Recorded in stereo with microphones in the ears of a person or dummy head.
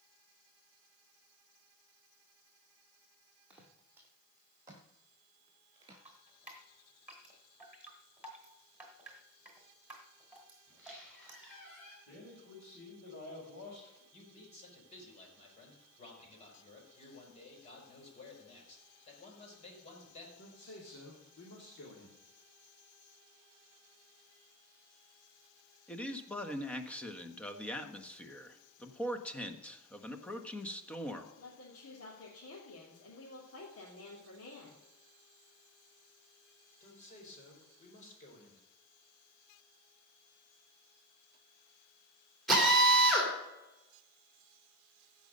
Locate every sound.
3.5 s footsteps: 5° right (ahead or behind), 1.9 m; by 6.0 s 20° right (ahead or behind), 3.5 m
6.0 s dripping: 10° right (ahead or behind), 1.7 m
10.7 s a squeak: 5° left (ahead or behind), 6.5 m
12.1 s a man speaking: 55° left (ahead or behind), 5 m
14.1 s a man speaking: 35° left (ahead or behind), 5.5 m
20.4 s a man speaking: 65° left (ahead or behind), 2.5 m
25.9 s a man speaking: 10° left (ahead or behind), 1.4 m
31.4 s a woman speaking: 75° left (ahead or behind), 3 m
36.8 s a man speaking: 40° left (ahead or behind), 5 m
42.5 s a drill: 5° left (ahead or behind), 3.5 m